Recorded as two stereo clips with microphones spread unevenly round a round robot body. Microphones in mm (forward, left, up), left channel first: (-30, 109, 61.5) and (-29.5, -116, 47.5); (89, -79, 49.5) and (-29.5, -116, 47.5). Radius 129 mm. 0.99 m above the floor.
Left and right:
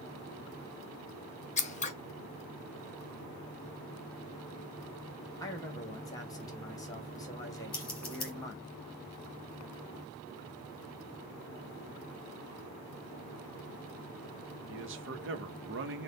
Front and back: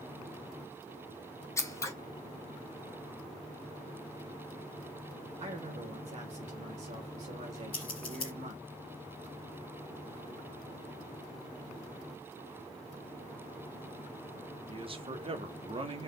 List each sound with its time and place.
1.6 s scissors: 60° left, 0.9 m
5.4 s a man speaking: 165° left, 1.5 m
7.7 s scissors: 35° left, 1.0 m
14.7 s a man speaking: 120° right, 1.0 m